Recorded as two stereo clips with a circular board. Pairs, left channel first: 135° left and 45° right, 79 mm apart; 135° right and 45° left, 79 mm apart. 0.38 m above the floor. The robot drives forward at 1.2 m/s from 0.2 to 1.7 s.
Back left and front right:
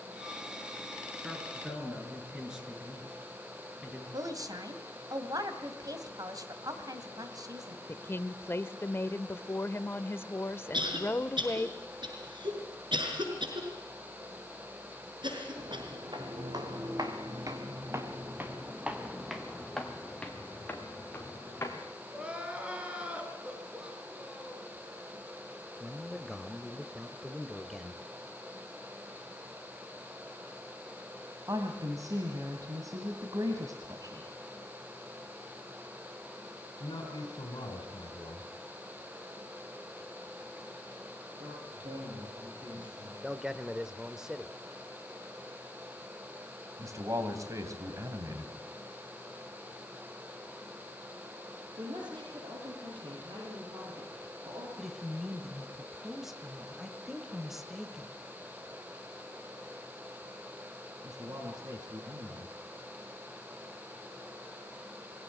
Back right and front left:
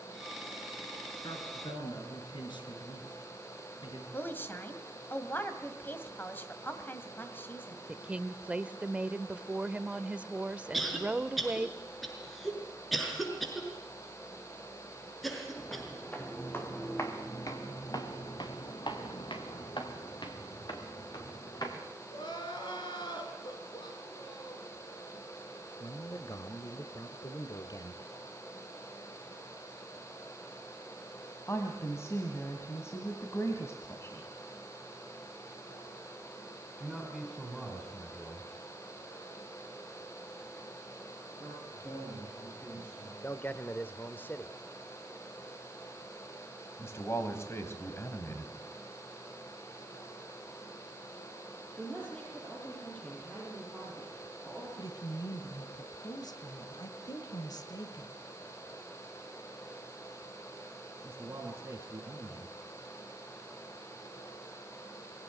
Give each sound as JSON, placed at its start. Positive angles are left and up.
{"t": 1.2, "sound": "a man speaking", "azimuth_deg": -125, "distance_m": 6.0}
{"t": 4.1, "sound": "a woman speaking", "azimuth_deg": -75, "distance_m": 2.5}
{"t": 7.9, "sound": "a woman speaking", "azimuth_deg": 105, "distance_m": 1.0}
{"t": 10.7, "sound": "a cough", "azimuth_deg": -45, "distance_m": 5.0}
{"t": 15.6, "sound": "footsteps", "azimuth_deg": -60, "distance_m": 5.0}
{"t": 22.1, "sound": "crying", "azimuth_deg": -120, "distance_m": 3.5}
{"t": 25.8, "sound": "a man speaking", "azimuth_deg": -135, "distance_m": 1.2}
{"t": 31.5, "sound": "a woman speaking", "azimuth_deg": -85, "distance_m": 2.0}
{"t": 36.8, "sound": "a man speaking", "azimuth_deg": 140, "distance_m": 3.0}
{"t": 41.4, "sound": "a man speaking", "azimuth_deg": -65, "distance_m": 8.5}
{"t": 43.2, "sound": "a man speaking", "azimuth_deg": -120, "distance_m": 1.1}
{"t": 46.8, "sound": "a man speaking", "azimuth_deg": -85, "distance_m": 3.0}
{"t": 51.8, "sound": "a woman speaking", "azimuth_deg": -60, "distance_m": 9.5}
{"t": 54.8, "sound": "a woman speaking", "azimuth_deg": -130, "distance_m": 1.6}
{"t": 61.0, "sound": "a man speaking", "azimuth_deg": -15, "distance_m": 4.5}